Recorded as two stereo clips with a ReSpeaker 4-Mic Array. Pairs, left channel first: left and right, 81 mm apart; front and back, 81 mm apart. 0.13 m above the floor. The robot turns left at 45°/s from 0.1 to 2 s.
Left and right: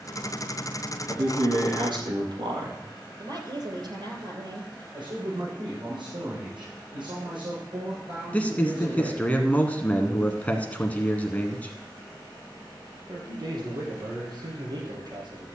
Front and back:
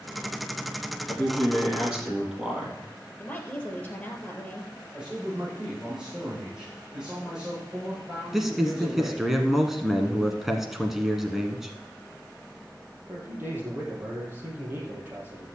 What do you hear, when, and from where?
1.1 s a man speaking: 60° right, 4 m; by 2.8 s 100° right, 4 m
3.2 s a woman speaking: 70° right, 3 m
4.9 s a man speaking: 100° right, 5.5 m
8.3 s a man speaking: 100° left, 1.3 m
13.1 s a man speaking: 120° right, 4 m